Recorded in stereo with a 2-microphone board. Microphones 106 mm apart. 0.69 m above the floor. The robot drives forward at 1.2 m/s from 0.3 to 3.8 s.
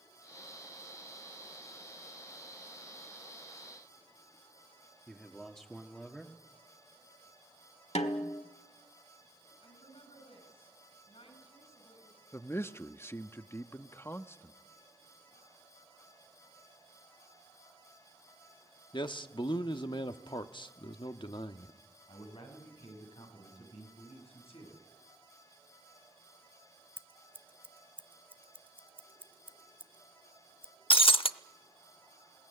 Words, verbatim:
You have lost one lover. The mystery seemed to deepen constantly. Yes, Balloon is a man of parts. There's no denying it. I would rather you gave the compliment to being really sincere.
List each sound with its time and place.
5.1 s a man speaking: 10° left (ahead or behind), 1.4 m
8.0 s a snare drum: 75° left (ahead or behind), 1.5 m
9.6 s a woman speaking: 65° left (ahead or behind), 6.5 m
12.3 s a man speaking: 25° left (ahead or behind), 0.7 m
18.9 s a man speaking: 50° left (ahead or behind), 1.0 m
22.1 s a man speaking: 65° left (ahead or behind), 6 m
27.0 s scissors: 20° right (ahead or behind), 0.6 m
30.9 s breaking glass: 55° left (ahead or behind), 0.7 m